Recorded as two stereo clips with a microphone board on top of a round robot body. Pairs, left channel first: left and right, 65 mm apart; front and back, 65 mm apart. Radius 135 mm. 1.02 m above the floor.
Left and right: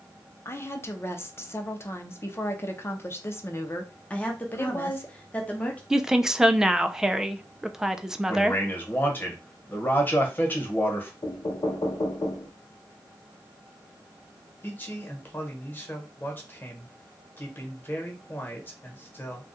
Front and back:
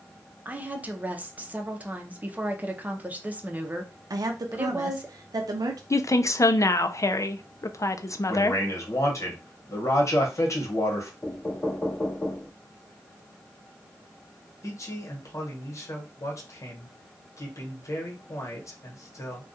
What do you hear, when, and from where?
0.5 s a woman speaking: 125° left, 0.7 m
4.1 s a woman speaking: 160° left, 0.5 m
5.9 s a woman speaking: 10° right, 0.5 m
8.3 s a man speaking: 30° left, 1.4 m
11.2 s knocking: 70° left, 0.7 m
14.6 s a man speaking: 30° left, 1.3 m